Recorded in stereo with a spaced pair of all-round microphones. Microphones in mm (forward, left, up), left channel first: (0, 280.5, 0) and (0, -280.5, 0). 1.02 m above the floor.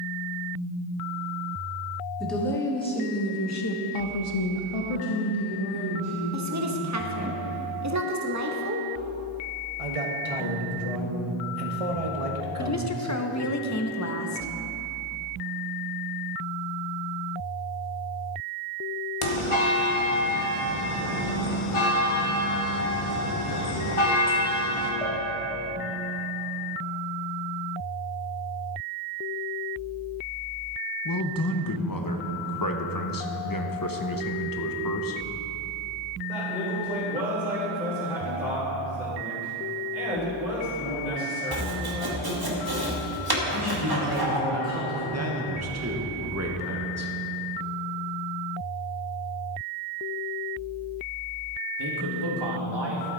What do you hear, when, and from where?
2.2 s a woman speaking: centre (ahead or behind), 1.9 m; by 6.9 s 40° left (ahead or behind), 2.5 m
6.3 s a woman speaking: 30° right (ahead or behind), 1.0 m
9.8 s a man speaking: 75° right (ahead or behind), 1.3 m
12.6 s a woman speaking: 30° left (ahead or behind), 0.7 m
19.2 s a bell: 60° left (ahead or behind), 1.1 m
25.0 s a bell: 80° right, 2 m
31.1 s a man speaking: 35° left (ahead or behind), 0.8 m
36.3 s a man speaking: 10° right (ahead or behind), 3 m
41.5 s chopping: 40° right (ahead or behind), 1.3 m
43.4 s a man speaking: 75° left (ahead or behind), 3 m
45.1 s a man speaking: 25° right (ahead or behind), 1.1 m
51.8 s a man speaking: 45° right (ahead or behind), 1.7 m